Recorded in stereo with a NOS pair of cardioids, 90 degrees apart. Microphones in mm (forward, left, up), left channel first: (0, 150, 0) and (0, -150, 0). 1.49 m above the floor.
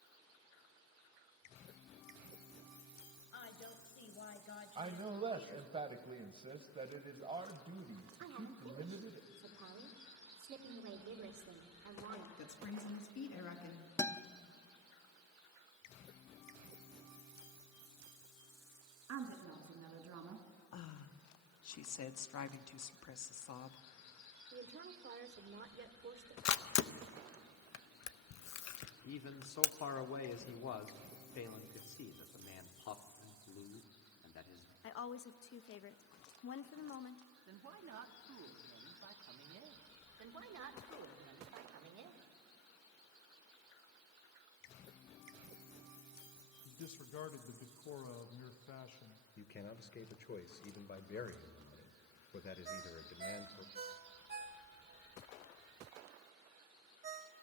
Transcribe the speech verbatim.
I don't see why God... I no less emphatically insist that it is our duty to keep the limited... said Polly, snipping away vigorously and wanting. That springs on his feet, I reckon. And it melts another drama. Ah, she said, striving to suppress a sob. The eternal fires had not yet forced it. Even so far away as he was, Phelan could see that the man puffed and blew, and that his... I always have two favorites. One for the moment. Then why not fool him by coming in? Then why not fool him by coming in? He disregarded the decora of mere fashion. You cannot escape a choice, even by burying it, for that is either a demand for...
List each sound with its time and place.
3.3 s a woman speaking: 50° left, 1.5 m
4.8 s a man speaking: 25° right, 1.3 m
8.2 s a woman speaking: 70° right, 1.9 m
12.4 s a woman speaking: 70° left, 2.5 m
14.0 s a guitar: 10° left, 0.8 m
19.1 s a woman speaking: 60° right, 2.5 m
20.7 s a woman speaking: 60° left, 1.0 m
24.5 s a woman speaking: 35° right, 1.3 m
26.4 s a camera shutter: 65° left, 0.8 m
29.0 s a man speaking: 60° left, 1.3 m
34.8 s a woman speaking: 45° left, 0.7 m
37.5 s a woman speaking: 55° right, 1.4 m
40.2 s a woman speaking: 65° right, 2 m
46.6 s a man speaking: 70° left, 0.9 m
49.4 s a man speaking: 35° left, 1.2 m
52.6 s a ringtone: 30° right, 1.4 m